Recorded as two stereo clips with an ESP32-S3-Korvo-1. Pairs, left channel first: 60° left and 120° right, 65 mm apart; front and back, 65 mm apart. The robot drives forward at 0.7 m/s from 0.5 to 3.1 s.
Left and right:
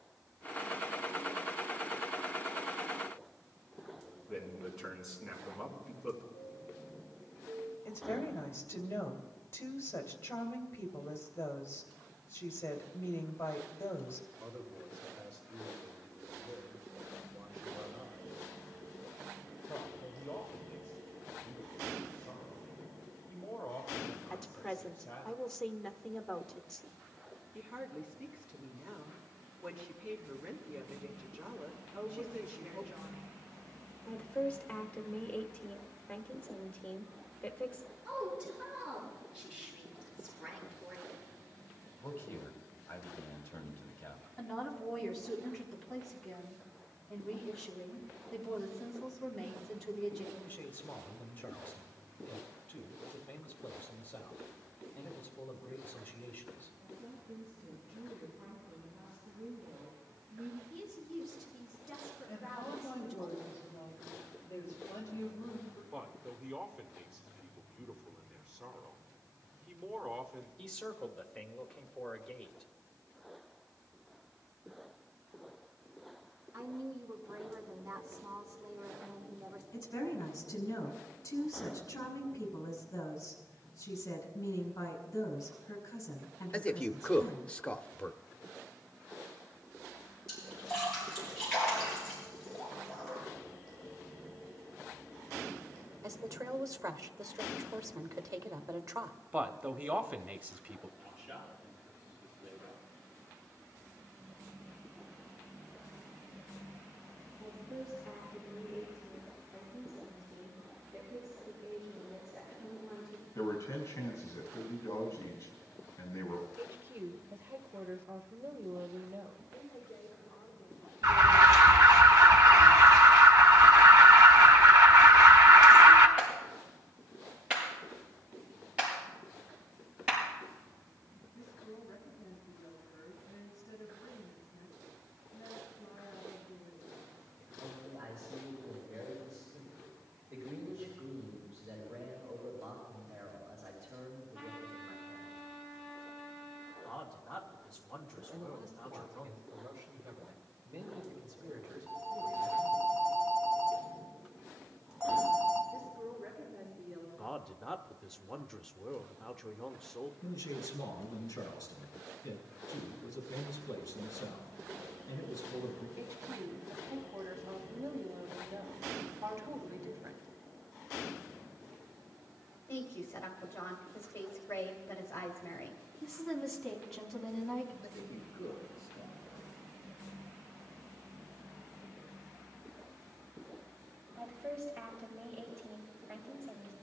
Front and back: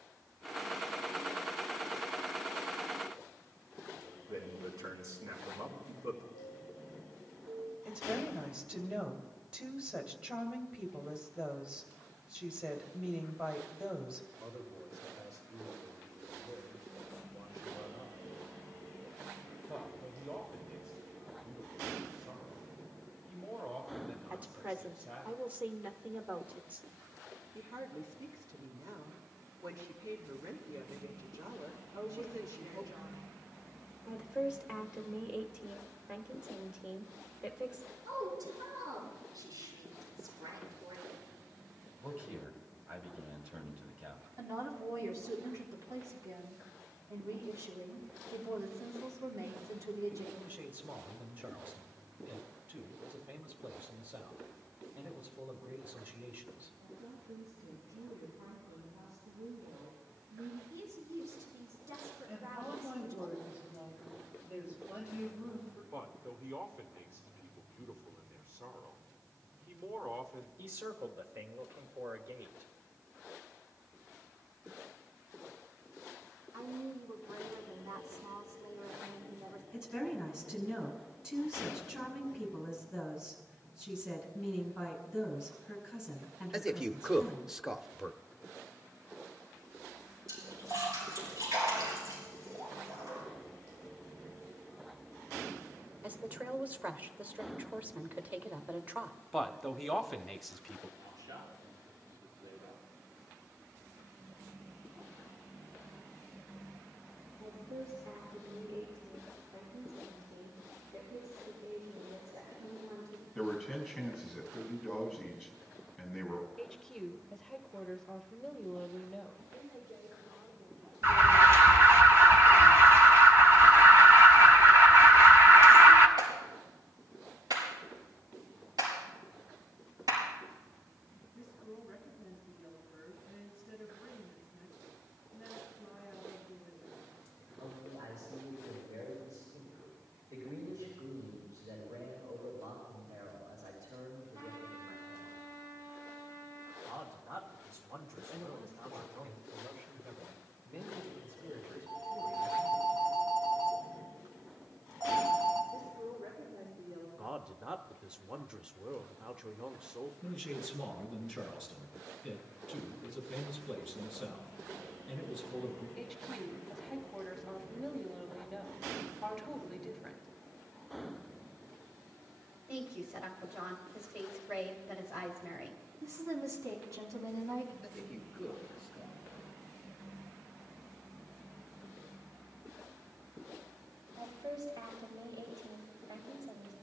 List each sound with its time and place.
4.3 s a man speaking: 150° left, 4.5 m
6.3 s a chime: 165° left, 6.5 m
7.8 s a woman speaking: 105° left, 2 m
14.4 s a man speaking: 165° right, 4 m
19.7 s a man speaking: 105° left, 1.7 m
24.3 s a woman speaking: 135° left, 1.0 m
27.5 s a woman speaking: 170° left, 4 m
31.9 s a woman speaking: 170° left, 5.5 m
34.0 s a woman speaking: 120° left, 1.3 m
38.0 s a woman speaking: 165° left, 9.5 m
42.0 s a man speaking: 115° left, 3 m
44.4 s a woman speaking: 145° left, 3.5 m
50.3 s a man speaking: 120° left, 1.8 m
56.8 s a woman speaking: 170° left, 7 m
60.7 s a woman speaking: 150° left, 4 m
62.3 s a woman speaking: 115° left, 8 m
65.9 s a man speaking: 175° left, 1.7 m
70.6 s a man speaking: 140° left, 1.7 m
76.5 s a woman speaking: 165° right, 3.5 m
79.7 s a woman speaking: 100° left, 5 m
86.5 s a man speaking: 105° left, 0.7 m
90.3 s a splash: 145° left, 9 m
96.0 s a woman speaking: 120° right, 1.2 m
99.3 s a man speaking: 90° right, 0.8 m
101.0 s a man speaking: 160° left, 9.5 m
107.4 s a woman speaking: 150° left, 8.5 m
113.3 s a man speaking: 95° left, 4 m
116.6 s a woman speaking: 85° right, 1.8 m
119.5 s a woman speaking: 115° left, 5.5 m
121.0 s an alarm: 135° right, 2 m
126.2 s a clap: 165° left, 8 m
131.3 s a woman speaking: 95° left, 7 m
137.6 s a man speaking: 170° right, 5.5 m
144.3 s a trumpet: 170° left, 9 m
146.8 s a man speaking: 135° left, 4.5 m
148.3 s a man speaking: 135° right, 2 m
151.9 s a phone ringing: 160° left, 3.5 m
155.7 s a woman speaking: 175° right, 5.5 m
157.2 s a man speaking: 130° left, 0.7 m
160.2 s a man speaking: 90° left, 6 m
166.0 s a woman speaking: 95° right, 2 m
172.7 s a woman speaking: 110° left, 2 m
176.0 s a woman speaking: 145° left, 3 m
177.8 s a man speaking: 90° left, 8 m
184.2 s a woman speaking: straight behind, 7.5 m